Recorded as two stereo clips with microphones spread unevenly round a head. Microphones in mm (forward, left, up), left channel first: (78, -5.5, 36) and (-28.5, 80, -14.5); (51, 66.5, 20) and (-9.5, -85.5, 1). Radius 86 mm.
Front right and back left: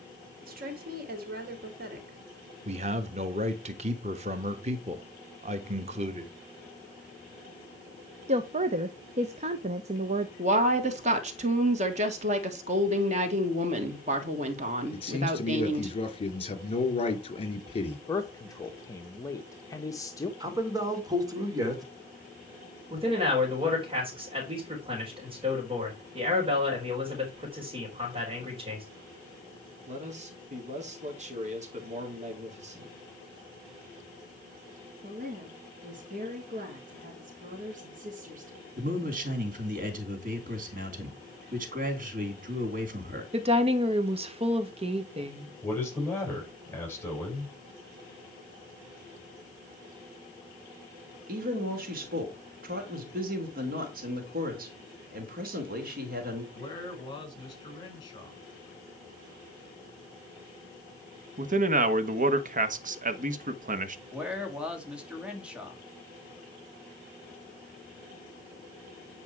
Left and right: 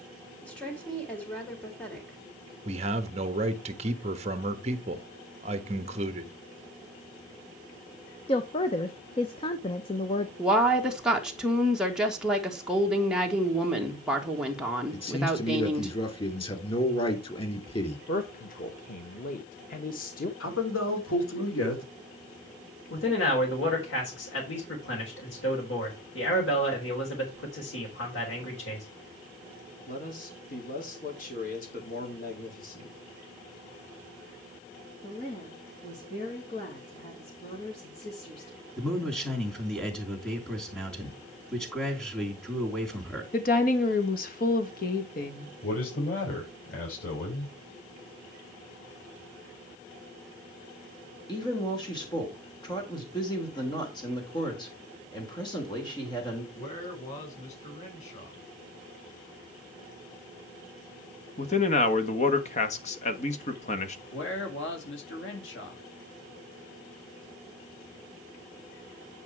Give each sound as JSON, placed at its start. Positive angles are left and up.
{"t": 0.4, "sound": "a woman speaking", "azimuth_deg": 150, "distance_m": 3.0}
{"t": 2.6, "sound": "a man speaking", "azimuth_deg": -170, "distance_m": 1.2}
{"t": 8.3, "sound": "a woman speaking", "azimuth_deg": 130, "distance_m": 0.8}
{"t": 10.4, "sound": "a woman speaking", "azimuth_deg": 165, "distance_m": 1.8}
{"t": 14.9, "sound": "a man speaking", "azimuth_deg": 10, "distance_m": 3.0}
{"t": 18.1, "sound": "a man speaking", "azimuth_deg": 30, "distance_m": 1.2}
{"t": 20.4, "sound": "a man speaking", "azimuth_deg": 80, "distance_m": 3.5}
{"t": 22.9, "sound": "a man speaking", "azimuth_deg": 90, "distance_m": 4.0}
{"t": 29.9, "sound": "a man speaking", "azimuth_deg": 115, "distance_m": 3.5}
{"t": 35.0, "sound": "a woman speaking", "azimuth_deg": 130, "distance_m": 3.5}
{"t": 38.8, "sound": "a man speaking", "azimuth_deg": 155, "distance_m": 3.0}
{"t": 43.3, "sound": "a woman speaking", "azimuth_deg": 110, "distance_m": 1.8}
{"t": 45.6, "sound": "a man speaking", "azimuth_deg": 35, "distance_m": 6.0}
{"t": 51.3, "sound": "a woman speaking", "azimuth_deg": 135, "distance_m": 3.0}
{"t": 56.5, "sound": "a man speaking", "azimuth_deg": 20, "distance_m": 6.0}
{"t": 61.4, "sound": "a man speaking", "azimuth_deg": 120, "distance_m": 1.3}
{"t": 64.1, "sound": "a man speaking", "azimuth_deg": 60, "distance_m": 3.0}